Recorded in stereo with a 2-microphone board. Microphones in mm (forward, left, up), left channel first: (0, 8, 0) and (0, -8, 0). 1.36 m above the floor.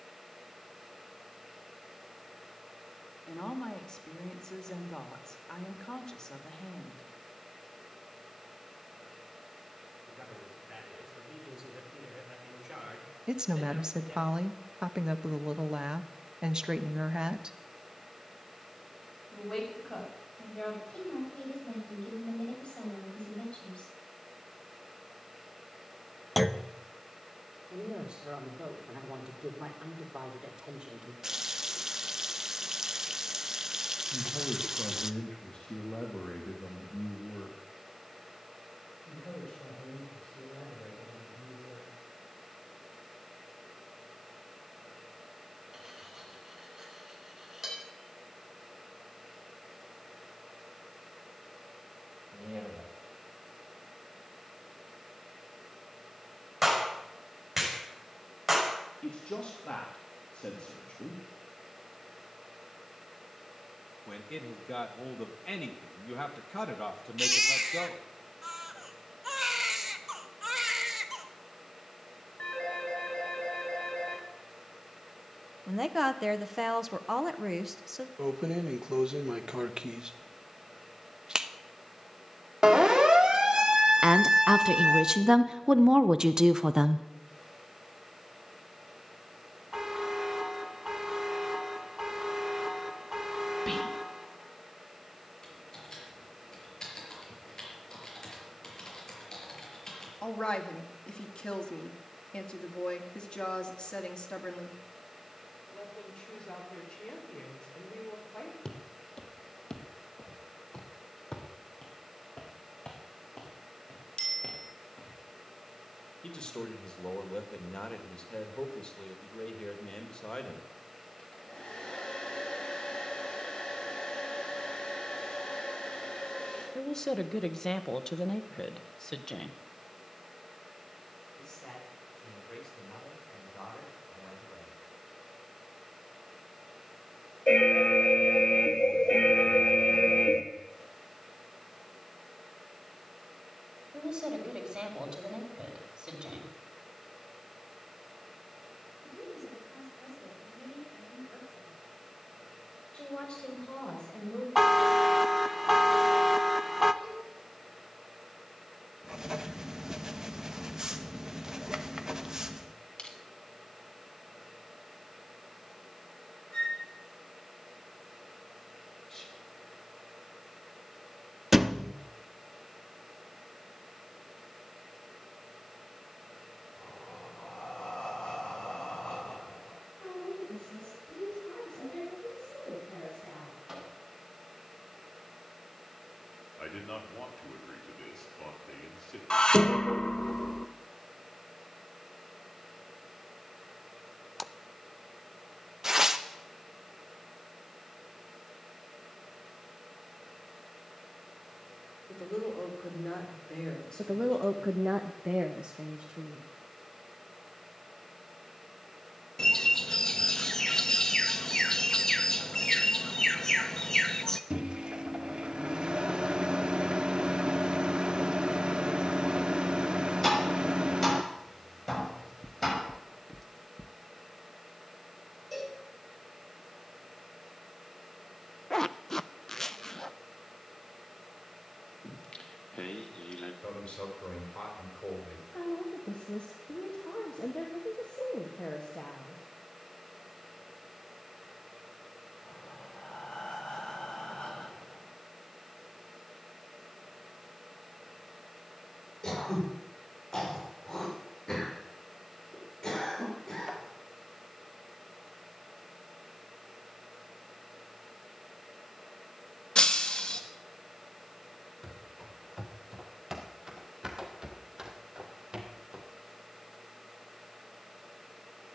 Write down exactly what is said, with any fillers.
In all my experiences and thoughts, I am conscious of a hand. It's no matter, said Polly, popping up with a little laugh and straightening her hat. We'll wake the cook. And Gerald came out, paid his thank you, giving the minute to someone of his adventures. I nursed her on the boat when I wanted to give my undivided attention to her. Encouraged by her interest, she elaborated on the new work. Encouraged by her interest, she elaborated on the new work. Mierda. It's just that, said Searchman. When it has got hold of anything, you have to cut it off to make it let go. When they got there, the fowls were all at roost, so... Opening and closing my car keys. And after enriching them, what more would you do for them? I'll ride him if he kills me, answered the boy, his jaws setting stubbornly. Let them choose out their champions, and we will fight them. He distorted his lower lip and nodded his head hopelessly at the gray-haired man beside him. It will set a good example to the neighborhood, said Jane. He said he embraced the mother and the daughter and went away. It will set a good example to the neighborhood, said Jane. The duties of the class president were many and unirksome. She watched him pause and move. I did not want to agree to this, but they insisted. But the little oak could not bear this. But the little oak could not bear the strange tree. Felt himself growing hot and cold. I wanted this list three times, and there wasn't a single carousel.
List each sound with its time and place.
3.3 s a woman speaking: 45° left (ahead or behind), 1.9 m
10.0 s a man speaking: 35° right (ahead or behind), 5.5 m
13.3 s a woman speaking: 40° right (ahead or behind), 1.2 m
19.3 s a woman speaking: 15° left (ahead or behind), 7 m
20.9 s a woman speaking: 85° left, 8 m
26.4 s a clunk: 5° left (ahead or behind), 0.6 m
27.7 s a woman speaking: 50° right (ahead or behind), 3.5 m
31.2 s a running tap: 30° right (ahead or behind), 0.7 m
34.1 s a man speaking: 85° left, 2.5 m
39.0 s a man speaking: 85° left, 5.5 m
45.7 s cutlery clinking: 30° right (ahead or behind), 5.5 m
52.3 s a man speaking: 45° right (ahead or behind), 5 m
56.6 s a clap: 15° right (ahead or behind), 6.5 m
59.0 s a man speaking: 70° left (ahead or behind), 2.5 m
64.1 s a man speaking: 35° left (ahead or behind), 1.4 m
67.2 s a baby crying: 20° right (ahead or behind), 1.4 m
72.4 s a phone ringing: 85° left, 7 m
75.7 s a woman speaking: 10° right (ahead or behind), 1.1 m
78.2 s keys jangling: 50° right (ahead or behind), 1.0 m
82.6 s a siren: 60° right (ahead or behind), 3 m; by 85.0 s 80° right, 3.5 m
84.0 s a woman speaking: 45° right (ahead or behind), 0.7 m
89.7 s a buzzer: 30° right (ahead or behind), 2 m
93.7 s whispering: 20° left (ahead or behind), 1.8 m
95.4 s typing on a keyboard: 35° left (ahead or behind), 5.5 m
100.2 s a woman speaking: 75° left (ahead or behind), 2.5 m
105.7 s a woman speaking: 60° left (ahead or behind), 4.5 m
108.7 s footsteps: 40° left (ahead or behind), 2.5 m; by 115.2 s 45° left (ahead or behind), 6 m
114.2 s a bicycle bell: 70° left (ahead or behind), 4.5 m
116.2 s a man speaking: 60° left (ahead or behind), 2 m
121.2 s a hair dryer: 85° left, 7 m
126.8 s a woman speaking: 35° left (ahead or behind), 1.2 m
131.4 s a man speaking: 25° left (ahead or behind), 5 m
137.5 s an alarm: 55° left (ahead or behind), 1.4 m
143.9 s a woman speaking: 50° right (ahead or behind), 4 m
149.0 s a woman speaking: centre (ahead or behind), 6.5 m
152.9 s a woman speaking: 60° left (ahead or behind), 6.5 m
154.6 s a buzzer: 10° right (ahead or behind), 1.1 m
157.0 s a cowbell: 45° right (ahead or behind), 6 m
159.0 s writing: 40° right (ahead or behind), 1.3 m
163.0 s crushing: 75° left (ahead or behind), 2.5 m
166.5 s a flute: 45° left (ahead or behind), 7 m
169.1 s whispering: 20° left (ahead or behind), 5 m
171.5 s a thud: 15° right (ahead or behind), 0.8 m
176.8 s breathing: 85° left, 6.5 m
180.0 s a woman speaking: 85° left, 8.5 m
183.7 s a microwave: 30° right (ahead or behind), 8.5 m
186.6 s a man speaking: 20° left (ahead or behind), 3.5 m
189.3 s dishes clattering: 50° left (ahead or behind), 1.0 m
194.4 s a splash: 10° left (ahead or behind), 0.5 m
195.8 s tearing paper: 20° right (ahead or behind), 0.9 m
202.1 s a woman speaking: 35° left (ahead or behind), 4.5 m
204.0 s a woman speaking: 80° right, 1.3 m
209.4 s a bird: 30° left (ahead or behind), 0.8 m
214.5 s a microwave: 70° right (ahead or behind), 0.6 m
220.2 s tapping: 5° left (ahead or behind), 6.5 m
222.0 s footsteps: 20° left (ahead or behind), 1.4 m; by 224.0 s 40° left (ahead or behind), 1.8 m
225.5 s a cowbell: centre (ahead or behind), 7.5 m
228.7 s a zipper: 20° left (ahead or behind), 0.5 m
232.0 s singing: 60° left (ahead or behind), 1.8 m
233.6 s a man speaking: 85° left, 5.5 m
235.5 s a woman speaking: 80° left, 2.5 m
242.4 s breathing: 80° left, 9.5 m
249.2 s throat clearing: 25° left (ahead or behind), 6.5 m
253.7 s tapping: 30° right (ahead or behind), 2 m
259.8 s breaking glass: 55° left (ahead or behind), 1.3 m
261.8 s running footsteps: 5° right (ahead or behind), 2.5 m; by 266.0 s 55° right (ahead or behind), 3 m